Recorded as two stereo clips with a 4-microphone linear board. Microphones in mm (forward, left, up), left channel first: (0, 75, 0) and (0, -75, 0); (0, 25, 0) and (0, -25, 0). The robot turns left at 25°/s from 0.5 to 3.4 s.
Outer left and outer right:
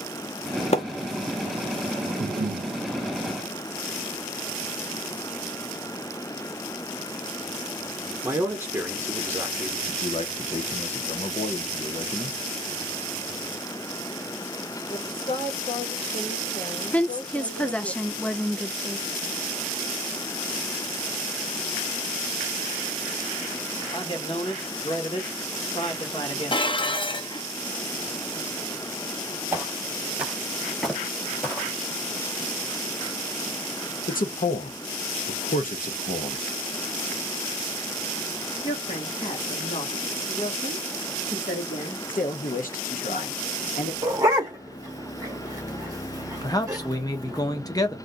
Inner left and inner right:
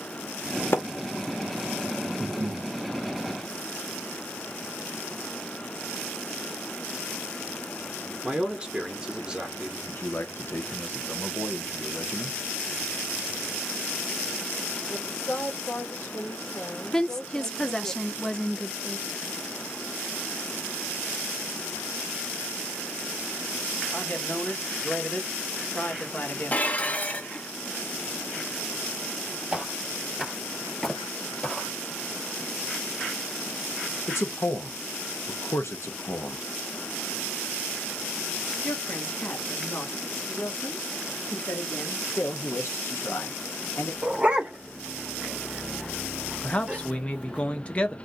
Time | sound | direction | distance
0.7 | a splash | 45° left (ahead or behind) | 0.7 m
2.2 | breathing | 65° right (ahead or behind) | 0.5 m
8.2 | a man speaking | 15° right (ahead or behind) | 0.8 m
9.9 | a man speaking | 45° left (ahead or behind) | 0.6 m
14.9 | a woman speaking | 70° left (ahead or behind) | 1.3 m
16.9 | a woman speaking | 10° left (ahead or behind) | 0.5 m
23.9 | a man speaking | 40° left (ahead or behind) | 1.2 m
26.5 | dishes clattering | 35° left (ahead or behind) | 0.5 m
29.5 | footsteps | 20° right (ahead or behind) | 1.3 m
34.1 | a man speaking | 65° left (ahead or behind) | 0.6 m
38.6 | a woman speaking | 40° left (ahead or behind) | 1.4 m
42.1 | a man speaking | 65° left (ahead or behind) | 0.7 m
44.0 | a dog barking | 25° right (ahead or behind) | 1.0 m
46.4 | a man speaking | 25° left (ahead or behind) | 0.7 m